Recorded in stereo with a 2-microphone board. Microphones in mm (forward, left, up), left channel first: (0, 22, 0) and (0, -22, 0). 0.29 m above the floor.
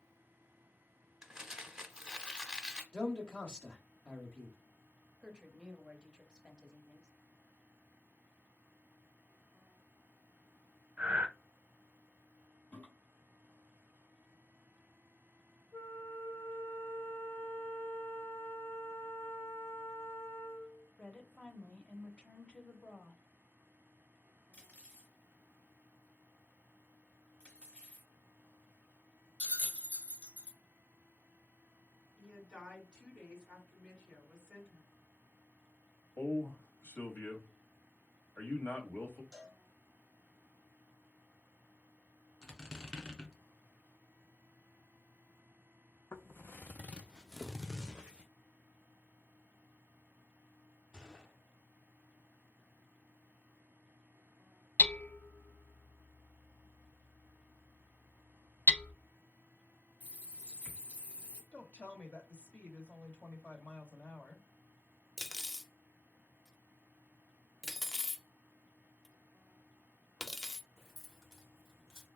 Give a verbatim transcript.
Dome de Costa, I repeat. Gertrude knew where Dietrich spent his evenings. Read it finally and returned to the broth. He had died two days after Mitia was sent to him. Oh, Sylvia, are you not willful? Don't tell me that the speed is only twenty-five miles an hour.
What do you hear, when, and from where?
1.2 s crumpling: 15° right (ahead or behind), 0.8 m
2.9 s a man speaking: 20° left (ahead or behind), 1.0 m
5.2 s a woman speaking: 20° right (ahead or behind), 1.0 m
11.0 s breathing: 35° right (ahead or behind), 0.5 m
12.7 s a toilet flushing: 35° left (ahead or behind), 2 m
15.7 s a flute: 75° left (ahead or behind), 1.2 m
21.0 s a woman speaking: 20° left (ahead or behind), 0.9 m
24.5 s cutlery clinking: 25° left (ahead or behind), 2.5 m
29.4 s a bell: 40° left (ahead or behind), 1.9 m
32.2 s a woman speaking: 15° left (ahead or behind), 2 m
36.2 s a man speaking: 45° left (ahead or behind), 1.3 m
39.3 s a cowbell: 10° left (ahead or behind), 1.5 m
42.4 s a squeak: 15° left (ahead or behind), 1.1 m
46.1 s footsteps: 65° left (ahead or behind), 0.8 m; by 48.2 s 25° right (ahead or behind), 0.9 m
50.9 s a gunshot: 5° right (ahead or behind), 1.8 m
54.8 s hammering: 55° left (ahead or behind), 0.5 m
60.0 s a running tap: 25° left (ahead or behind), 1.4 m
61.5 s a woman speaking: 35° left (ahead or behind), 1.2 m
65.2 s cutlery clinking: 5° right (ahead or behind), 0.5 m
70.8 s keys jangling: 5° right (ahead or behind), 1.9 m